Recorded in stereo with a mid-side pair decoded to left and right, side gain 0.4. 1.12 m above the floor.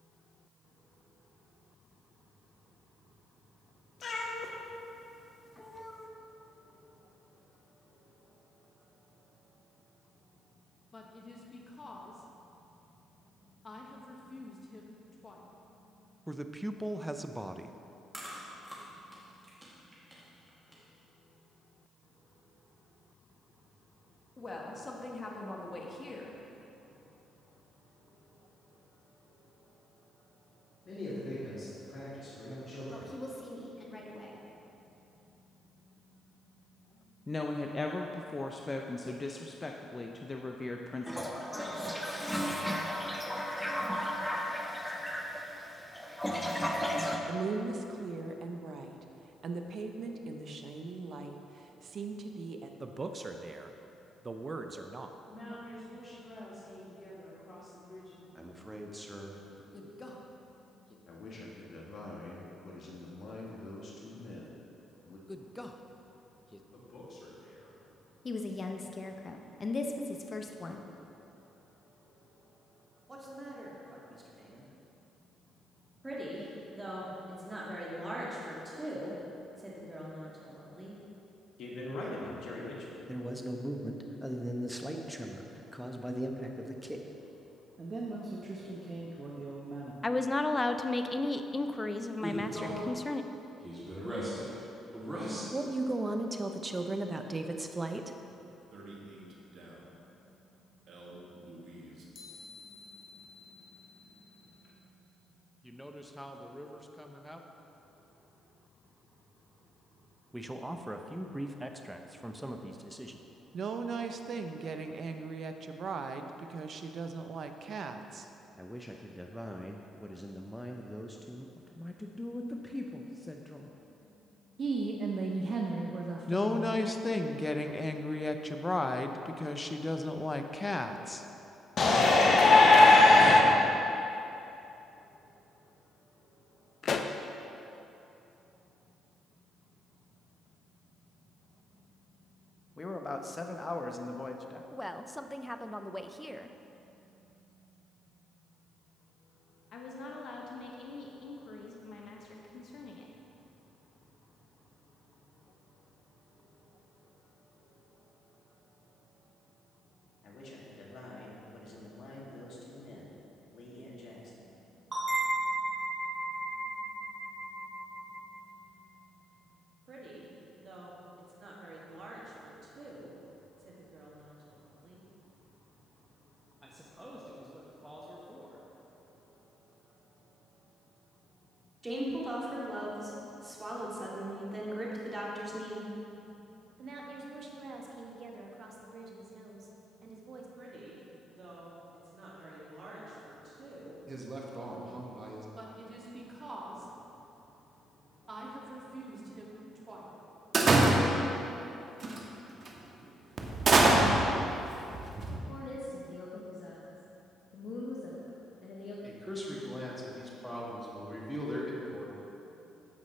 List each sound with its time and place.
4.0 s a cat meowing: 60° left, 1.2 m; by 6.1 s straight ahead, 1.1 m
10.9 s a woman speaking: 30° left, 1.1 m
16.3 s a man speaking: 10° right, 0.6 m
18.1 s chewing: 10° right, 2.5 m
24.4 s a woman speaking: 30° left, 1.3 m
30.9 s a man speaking: 45° left, 3 m
32.9 s a woman speaking: 20° left, 2.0 m
37.3 s a woman speaking: 25° left, 0.5 m
41.1 s a toilet flushing: 5° left, 0.9 m
47.3 s a woman speaking: 60° right, 0.8 m
52.8 s a man speaking: 35° right, 0.5 m
55.3 s a woman speaking: 30° left, 1.9 m
58.4 s a man speaking: 15° right, 1.3 m
59.7 s a man speaking: 35° left, 1.5 m
61.1 s a man speaking: 55° left, 1.4 m
65.3 s a man speaking: 10° left, 0.8 m
66.7 s a man speaking: 50° left, 2.5 m
68.2 s a woman speaking: 35° left, 0.7 m
73.1 s a man speaking: 30° right, 2.5 m
76.0 s a woman speaking: 20° right, 1.9 m
81.6 s a man speaking: 65° left, 1.9 m
83.1 s a man speaking: 5° right, 1.0 m
87.8 s a man speaking: 40° right, 1.0 m
90.0 s a woman speaking: 20° left, 0.6 m
92.2 s a man speaking: 10° right, 3 m
95.5 s a woman speaking: 25° right, 0.7 m
98.7 s a man speaking: 70° right, 2.0 m
102.2 s a chime: 65° left, 1.8 m
105.6 s a man speaking: straight ahead, 0.9 m
110.3 s a man speaking: 10° right, 0.8 m
113.5 s a woman speaking: 60° right, 0.6 m
118.6 s a man speaking: straight ahead, 0.6 m
121.6 s a woman speaking: 10° left, 0.6 m
124.6 s a woman speaking: 50° right, 0.7 m
126.3 s a woman speaking: 20° left, 0.7 m
131.8 s a shout: 55° left, 1.3 m
136.8 s a pop: 50° left, 0.6 m
142.8 s a man speaking: 25° left, 0.9 m
144.7 s a woman speaking: 5° left, 0.6 m
149.7 s a woman speaking: 65° left, 0.9 m
160.2 s a man speaking: 55° left, 2.5 m
164.9 s a bell: 40° right, 3 m
169.9 s a woman speaking: 55° right, 2 m
176.6 s a man speaking: 10° right, 1.3 m
181.8 s a woman speaking: 25° right, 2.5 m
186.8 s a woman speaking: 60° right, 1.5 m
190.6 s a woman speaking: 55° right, 2 m
194.1 s a man speaking: 40° right, 1.7 m
195.6 s a woman speaking: 35° right, 2 m
200.5 s a door slam: 50° right, 1.1 m
205.5 s a woman speaking: 65° left, 1.3 m
209.0 s a man speaking: 5° left, 2.5 m